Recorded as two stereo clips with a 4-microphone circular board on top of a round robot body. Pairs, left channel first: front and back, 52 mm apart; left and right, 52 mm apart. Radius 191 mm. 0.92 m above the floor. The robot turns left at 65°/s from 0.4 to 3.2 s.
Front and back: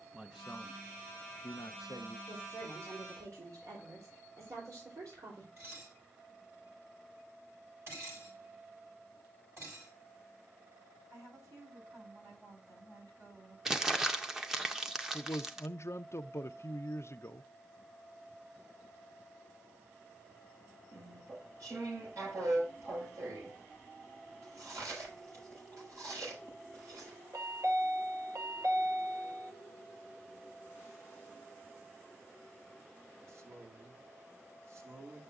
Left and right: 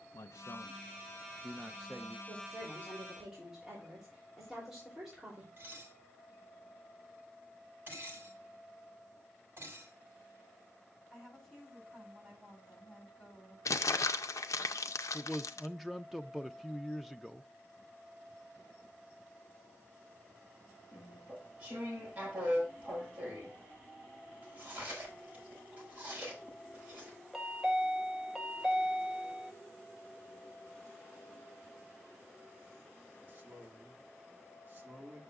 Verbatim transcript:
like some do not say you. Little servant, under the patronage of Edwards, established the first coffee. I have a few who come when I want them and go. It was undreamt of but a few years ago. Chewing Apple, Part thirty. Slowly, slowly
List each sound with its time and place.
0.1 s a man speaking: 85° left, 0.7 m; by 2.2 s 30° right, 0.7 m
2.3 s a woman speaking: 115° right, 3 m; by 5.5 s 175° right, 3 m
5.6 s dishes clattering: 140° right, 5 m
11.1 s a woman speaking: 165° left, 6.5 m
13.7 s crumpling: 100° left, 0.5 m
15.1 s a man speaking: 5° right, 0.5 m
20.9 s chewing: 150° right, 5.5 m
27.3 s a chime: 175° right, 2.5 m
33.2 s a man speaking: 145° right, 2.5 m